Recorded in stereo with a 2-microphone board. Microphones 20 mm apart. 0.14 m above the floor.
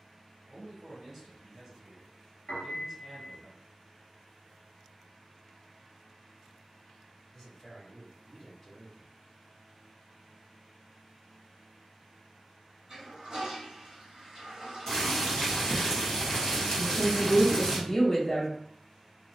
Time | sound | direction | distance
0.5 | a man speaking | 25° right (ahead or behind) | 1.5 m
2.5 | a piano | 55° left (ahead or behind) | 1.2 m
7.3 | a man speaking | 5° left (ahead or behind) | 1.6 m
12.9 | a toilet flushing | 45° right (ahead or behind) | 1.8 m
14.9 | boiling | 15° left (ahead or behind) | 1.9 m
16.8 | a woman speaking | 20° left (ahead or behind) | 1.1 m